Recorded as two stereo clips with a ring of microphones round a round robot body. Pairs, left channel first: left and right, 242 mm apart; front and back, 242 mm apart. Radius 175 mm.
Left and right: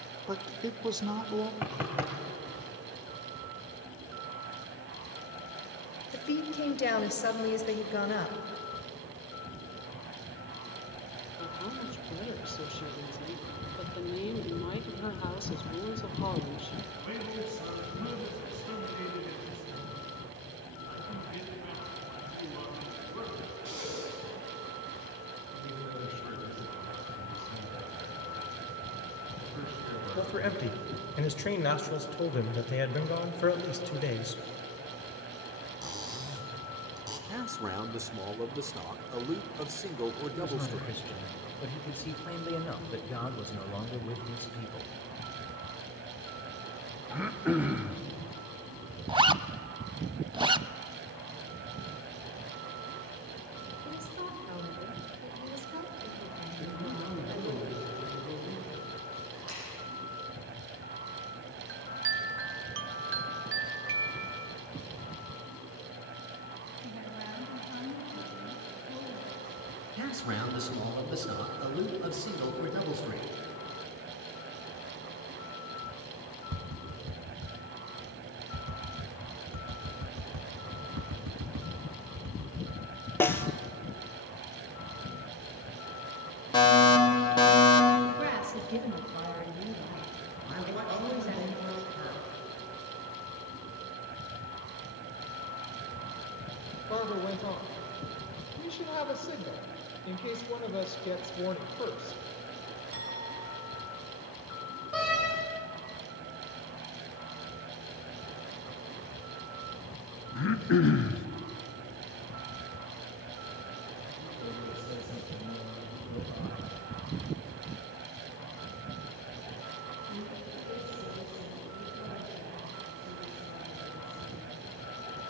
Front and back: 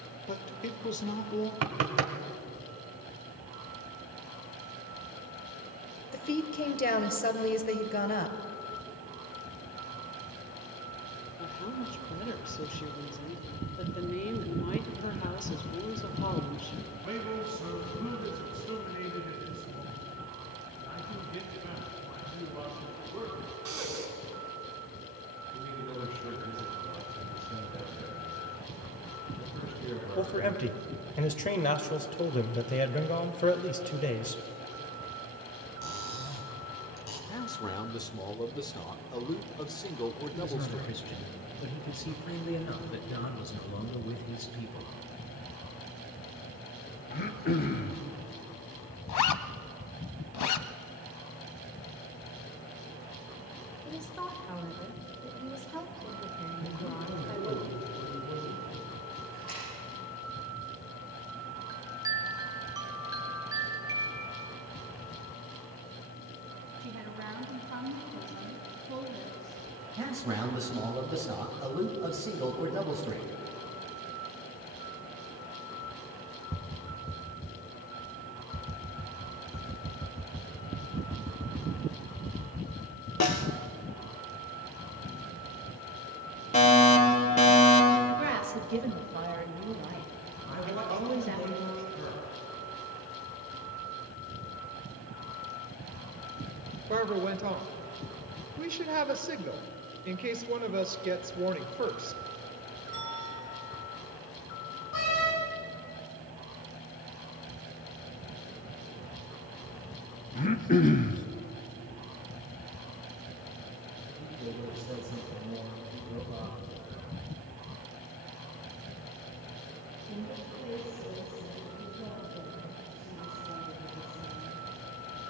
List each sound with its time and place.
0.3 s a woman speaking: 25° right, 1.0 m
1.6 s knocking: 170° right, 1.1 m
6.1 s a woman speaking: 50° left, 1.7 m
11.4 s a woman speaking: 35° left, 1.6 m
16.9 s a man speaking: 95° right, 4 m
23.6 s breathing: 145° right, 3 m
25.5 s a man speaking: 85° right, 6 m
30.1 s a man speaking: 55° left, 1.3 m
35.8 s cutlery clinking: 15° right, 2.5 m
37.3 s a man speaking: 35° right, 0.8 m
40.3 s a man speaking: 10° left, 2 m
47.1 s throat clearing: 10° right, 1.0 m
49.1 s a zipper: 15° right, 0.6 m
53.9 s a woman speaking: 85° right, 1.7 m
56.6 s a man speaking: 25° right, 3.5 m
59.3 s a splash: 65° right, 8.5 m
61.7 s a chime: 105° right, 0.7 m
66.8 s a woman speaking: 135° right, 3 m
70.0 s a man speaking: 100° right, 2.5 m
76.5 s tapping: 105° right, 0.8 m
83.2 s a snare drum: 10° left, 1.4 m
86.5 s a fire alarm: 30° left, 2.5 m
88.1 s a woman speaking: 135° right, 1.5 m
90.5 s a man speaking: 50° right, 4.5 m
96.9 s a woman speaking: 145° left, 1.1 m
102.9 s a clink: 65° right, 2.5 m
104.9 s a door slam: 5° right, 9.5 m
110.3 s throat clearing: 60° left, 1.1 m
114.2 s a man speaking: 115° right, 2.5 m
120.1 s a woman speaking: 80° right, 5 m